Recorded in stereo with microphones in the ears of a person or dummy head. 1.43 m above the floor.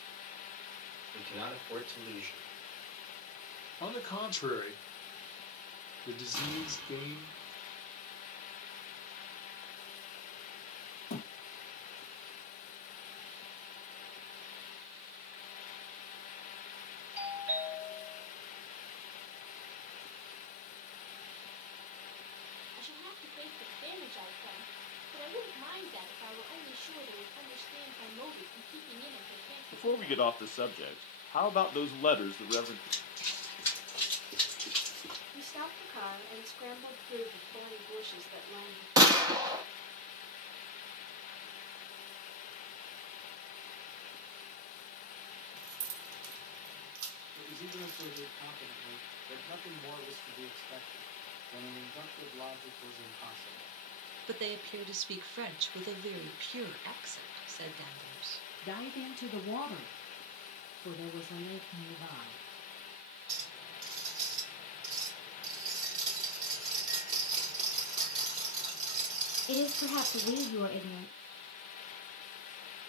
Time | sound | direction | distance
1.1 | a man speaking | 5° right (ahead or behind) | 3 m
3.8 | a man speaking | 30° left (ahead or behind) | 1.2 m
6.3 | an explosion | 15° right (ahead or behind) | 3 m
11.1 | a thud | 55° left (ahead or behind) | 1.6 m
17.2 | a doorbell | 5° right (ahead or behind) | 2 m
22.8 | a woman speaking | 20° right (ahead or behind) | 1.7 m
29.7 | a man speaking | 30° left (ahead or behind) | 0.5 m
32.5 | running footsteps | 30° left (ahead or behind) | 2 m
35.3 | a woman speaking | 20° right (ahead or behind) | 1.9 m
39.0 | a gunshot | 25° right (ahead or behind) | 0.6 m
45.6 | keys jangling | 65° right (ahead or behind) | 0.7 m
47.4 | a man speaking | 10° right (ahead or behind) | 2 m
54.3 | a woman speaking | 55° right (ahead or behind) | 0.9 m
58.6 | a woman speaking | 65° left (ahead or behind) | 0.8 m
63.3 | a clink | 20° right (ahead or behind) | 3 m
69.5 | a woman speaking | 65° left (ahead or behind) | 0.6 m